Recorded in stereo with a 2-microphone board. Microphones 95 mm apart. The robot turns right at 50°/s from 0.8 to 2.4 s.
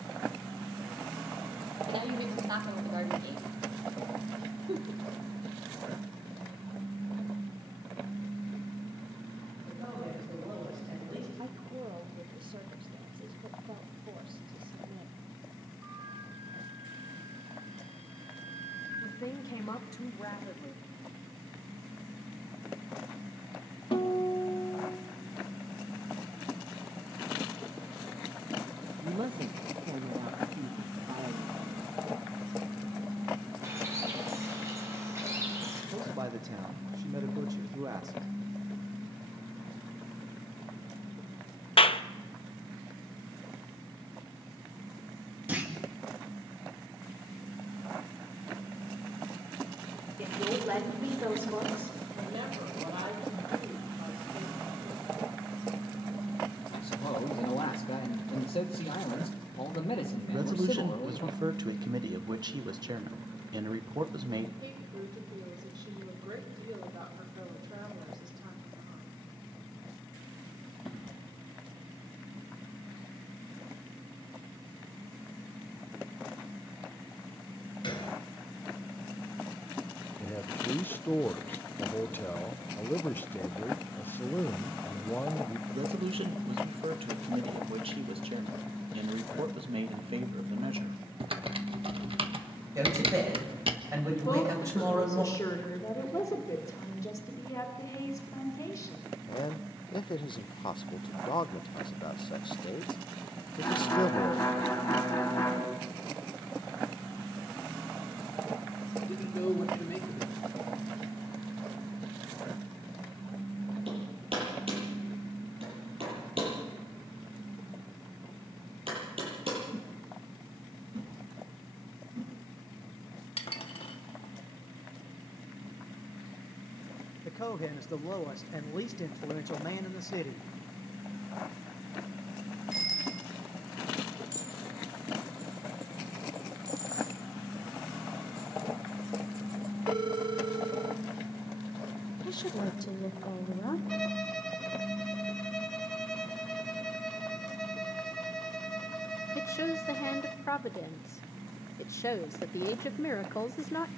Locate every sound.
1.9 s a woman speaking: 70° right (ahead or behind), 2.5 m; by 3.4 s 45° right (ahead or behind), 2.5 m
4.7 s a giggle: 70° right (ahead or behind), 1.9 m
9.7 s a man speaking: 50° right (ahead or behind), 9.5 m
11.4 s a woman speaking: 60° right (ahead or behind), 1.5 m
15.8 s a flute: 30° right (ahead or behind), 7 m
19.0 s a woman speaking: 40° left (ahead or behind), 1.7 m
23.9 s a guitar: 60° left (ahead or behind), 2 m
29.0 s a man speaking: 60° right (ahead or behind), 1.0 m
33.6 s a bird: 30° right (ahead or behind), 4.5 m
35.9 s a man speaking: 40° right (ahead or behind), 0.8 m
41.8 s a clap: 70° left (ahead or behind), 0.7 m
45.5 s a clunk: 15° right (ahead or behind), 2 m
50.2 s a woman speaking: 25° right (ahead or behind), 5 m
52.1 s a woman speaking: 65° right (ahead or behind), 4 m
56.7 s a man speaking: 85° left, 1.4 m
60.3 s a man speaking: 45° right (ahead or behind), 1.0 m
64.6 s a woman speaking: 50° right (ahead or behind), 4 m
70.8 s an explosion: centre (ahead or behind), 6.5 m
77.8 s a gunshot: 55° left (ahead or behind), 3.5 m
80.2 s a man speaking: 20° left (ahead or behind), 0.7 m
85.7 s a man speaking: 75° right (ahead or behind), 1.4 m
91.2 s typing on a keyboard: 70° right (ahead or behind), 1.3 m
92.8 s a man speaking: 35° right (ahead or behind), 7.5 m
94.2 s a woman speaking: 35° left (ahead or behind), 2 m
99.3 s a man speaking: 55° left (ahead or behind), 0.6 m
103.6 s a violin: 25° left (ahead or behind), 5.5 m
109.0 s a man speaking: 25° left (ahead or behind), 3 m
113.9 s hammering: 70° right (ahead or behind), 9 m
119.7 s a whoosh: 55° right (ahead or behind), 7 m
123.4 s dishes clattering: 85° left, 1.4 m
127.2 s a man speaking: 35° left (ahead or behind), 0.8 m
132.7 s a bicycle bell: 5° right (ahead or behind), 2.5 m
134.3 s dishes clattering: 45° right (ahead or behind), 2 m
139.9 s a phone ringing: 50° right (ahead or behind), 0.8 m
142.2 s a woman speaking: 45° left (ahead or behind), 1.1 m
143.9 s a violin: 5° left (ahead or behind), 1.6 m
149.3 s a woman speaking: 30° left (ahead or behind), 0.5 m